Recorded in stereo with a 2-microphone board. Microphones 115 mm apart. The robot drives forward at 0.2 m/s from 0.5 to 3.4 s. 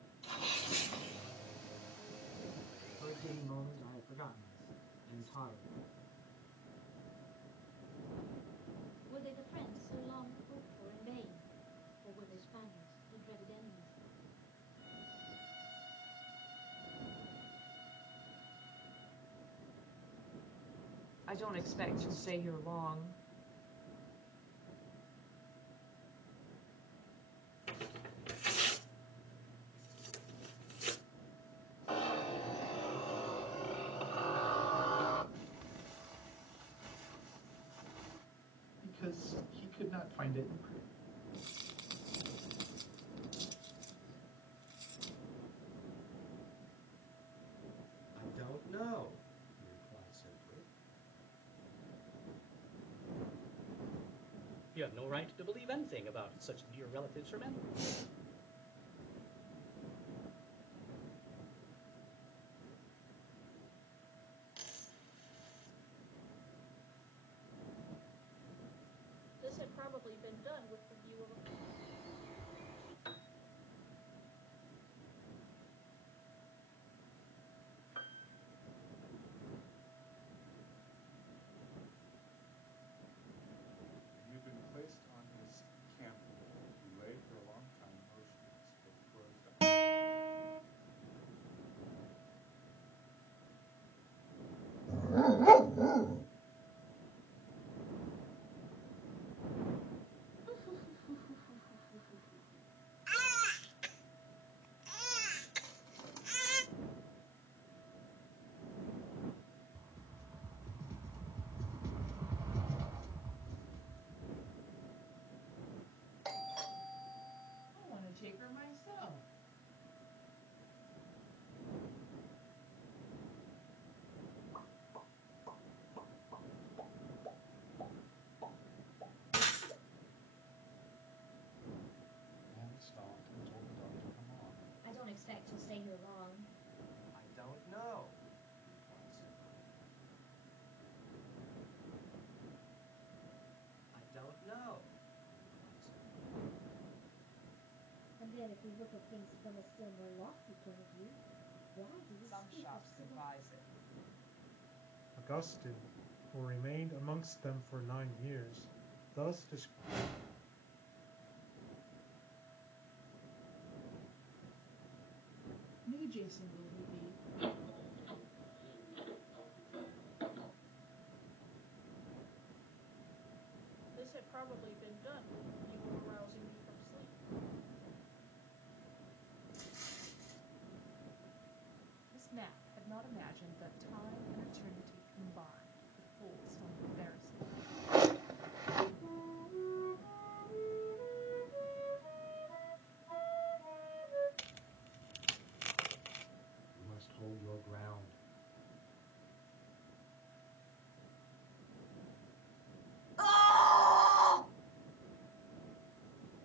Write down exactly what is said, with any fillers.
Hurricane moment, I have forgotten this. And it's hard. What did the French so long hope for in vain? Or were the Spaniards the dreaded enemies? I don't expect to stay here long. Because he could not find it in proof. I don't know, he replied simply. You have no right to believe anything about such near relatives from men. This had probably been done with the view of a... You've been placed on this camp. You lay for a long time motionless with closed eyes. Take her myself. Anne stopped and told the dog to come on. I don't expect he'll stay here long. I don't know. I don't know. And then if we look at things from a still more lofty point of view, why do we Some shops advise it. Augustine, who remained amongst them for nine years, thus described. New Jason will he be? This had probably been done with the view of arousing me from sleep. Nap had not imagined that time and eternity combined could hold some embarrassment. You must hold your ground.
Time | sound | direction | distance
0.2 | a sneeze | 60° left (ahead or behind) | 3 m
3.0 | a man speaking | 55° left (ahead or behind) | 3.5 m
9.1 | a woman speaking | 70° left (ahead or behind) | 3 m
14.8 | a violin | 30° right (ahead or behind) | 0.8 m
21.3 | a woman speaking | 10° left (ahead or behind) | 1.1 m
27.7 | tearing paper | 75° left (ahead or behind) | 1.9 m
31.9 | a zipper | 65° left (ahead or behind) | 0.9 m
35.3 | crumpling | 10° right (ahead or behind) | 1.9 m
38.8 | a man speaking | 60° left (ahead or behind) | 2.5 m
41.3 | keys jangling | 40° right (ahead or behind) | 0.7 m
48.1 | a man speaking | 50° left (ahead or behind) | 2.5 m
54.8 | a man speaking | 5° right (ahead or behind) | 0.9 m
57.7 | breathing | 65° left (ahead or behind) | 1.8 m
64.6 | a dropped coin | 55° left (ahead or behind) | 2 m
69.4 | a woman speaking | 30° right (ahead or behind) | 1.0 m
71.5 | a bird | 75° left (ahead or behind) | 2.5 m
73.0 | a piano | 40° left (ahead or behind) | 0.7 m
78.0 | a piano | 50° left (ahead or behind) | 0.7 m
84.2 | a man speaking | 30° left (ahead or behind) | 1.9 m
89.6 | a guitar | 60° right (ahead or behind) | 0.6 m
94.9 | a dog barking | 30° left (ahead or behind) | 0.6 m
100.5 | laughter | 45° left (ahead or behind) | 2 m
103.1 | a baby crying | 5° right (ahead or behind) | 0.8 m
105.6 | crushing | 35° left (ahead or behind) | 1.9 m
109.8 | a rattle | 25° right (ahead or behind) | 0.9 m
116.2 | a doorbell | centre (ahead or behind) | 1.3 m
117.7 | a woman speaking | 75° left (ahead or behind) | 5.5 m
124.5 | a pop | 65° left (ahead or behind) | 4 m
129.3 | breaking glass | 80° left | 4 m
132.5 | a man speaking | 45° left (ahead or behind) | 2 m
134.8 | a woman speaking | 75° left (ahead or behind) | 4.5 m
137.1 | a man speaking | 30° left (ahead or behind) | 2 m
143.9 | a man speaking | 55° left (ahead or behind) | 2.5 m
148.2 | a woman speaking | 60° left (ahead or behind) | 4.5 m
152.2 | a woman speaking | 55° left (ahead or behind) | 2.0 m
155.2 | a man speaking | 25° left (ahead or behind) | 1.3 m
159.8 | a whoosh | 5° right (ahead or behind) | 1.2 m
165.9 | a woman speaking | 60° left (ahead or behind) | 4 m
167.4 | a door slam | 60° left (ahead or behind) | 3 m
174.0 | a woman speaking | 20° right (ahead or behind) | 1.0 m
179.5 | an explosion | 25° left (ahead or behind) | 2.0 m
182.1 | a woman speaking | 25° right (ahead or behind) | 1.1 m
187.4 | a drawer | 35° right (ahead or behind) | 0.5 m
189.0 | a flute | 65° left (ahead or behind) | 3.5 m
194.4 | a crack | 20° left (ahead or behind) | 0.6 m
196.7 | a man speaking | 65° left (ahead or behind) | 3 m
203.2 | a scream | 60° left (ahead or behind) | 2.5 m